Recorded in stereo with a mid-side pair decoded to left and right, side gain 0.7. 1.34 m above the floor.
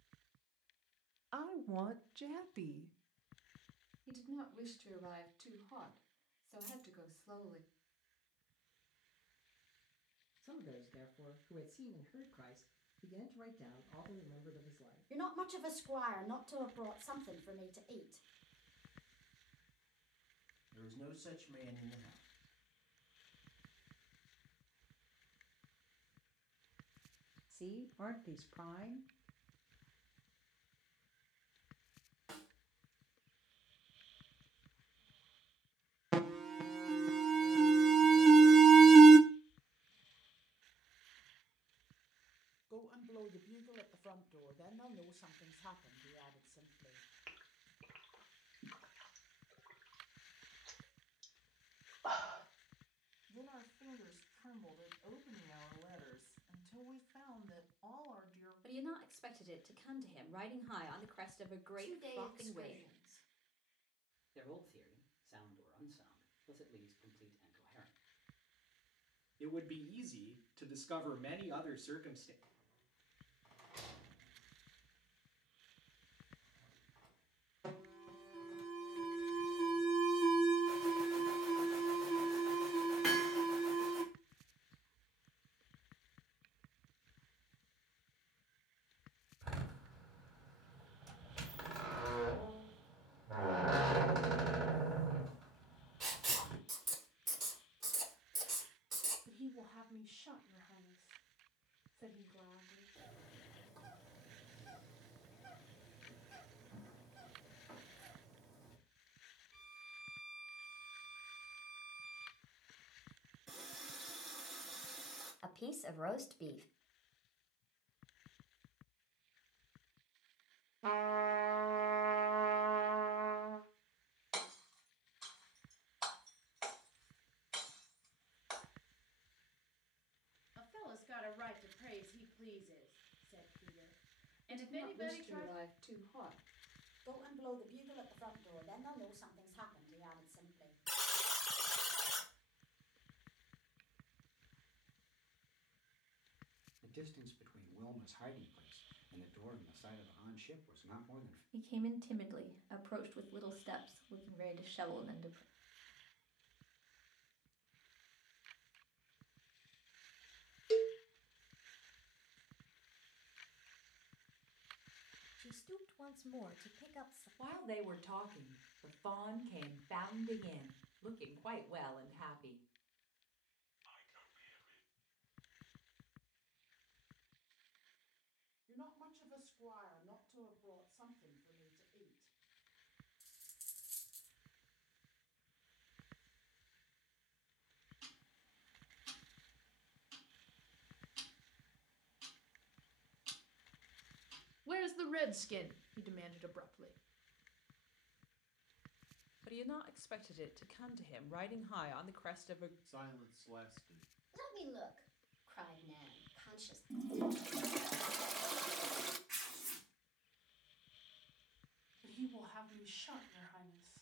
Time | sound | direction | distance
1.3 | a woman speaking | 50° right | 0.7 m
4.1 | a woman speaking | 20° right | 3 m
6.6 | a dropped coin | 45° right | 3 m
10.4 | a man speaking | straight ahead | 1.7 m
15.1 | a woman speaking | 20° right | 1.7 m
20.7 | a man speaking | 15° right | 3.5 m
27.5 | a woman speaking | 20° right | 0.6 m
32.3 | a snare drum | 20° right | 2 m
36.1 | an alarm | 25° right | 0.6 m
42.7 | a woman speaking | straight ahead | 1.0 m
47.3 | a gasp | 30° right | 1.4 m
53.3 | a woman speaking | 10° right | 1.9 m
58.6 | a woman speaking | 20° right | 1.4 m
61.8 | a woman speaking | 30° right | 3 m
64.3 | a man speaking | 35° right | 2.5 m
69.4 | a man speaking | 45° right | 3 m
72.4 | a rattle | 45° right | 2.5 m
77.6 | an alarm | 35° right | 3 m
83.0 | hammering | 10° right | 2.5 m
89.4 | a door slam | 40° right | 4 m
96.0 | writing | 35° right | 2.5 m
99.3 | a woman speaking | 20° right | 2 m
103.0 | a bird | 35° right | 2.5 m
109.5 | a violin | 15° right | 0.8 m
113.5 | a running tap | 10° right | 3 m
115.4 | a woman speaking | 5° left | 1.1 m
120.8 | a trumpet | 60° right | 0.7 m
124.3 | hammering | 30° right | 3.5 m
130.6 | a woman speaking | 10° right | 3 m
134.5 | a woman speaking | 40° right | 2.5 m
137.1 | a woman speaking | 35° right | 3.5 m
140.9 | a buzzer | 5° left | 1.4 m
146.8 | a man speaking | 70° right | 1.3 m
151.5 | a woman speaking | 65° right | 1.1 m
160.7 | a cowbell | 5° right | 1.1 m
165.4 | a woman speaking | 10° left | 0.9 m
167.4 | a woman speaking | 65° right | 1.5 m
173.8 | whispering | 55° right | 2 m
178.7 | a woman speaking | 40° right | 3 m
183.2 | a dropped coin | 5° right | 2 m
188.0 | ticking | 55° right | 2 m
194.7 | a woman speaking | 40° right | 0.9 m
199.5 | a woman speaking | 65° left | 0.6 m
202.8 | a man speaking | 40° right | 1.2 m
204.3 | a woman speaking | 20° right | 3 m
206.9 | a toilet flushing | 20° right | 0.5 m
209.3 | tearing paper | 15° right | 3 m
212.0 | a woman speaking | 35° right | 3.5 m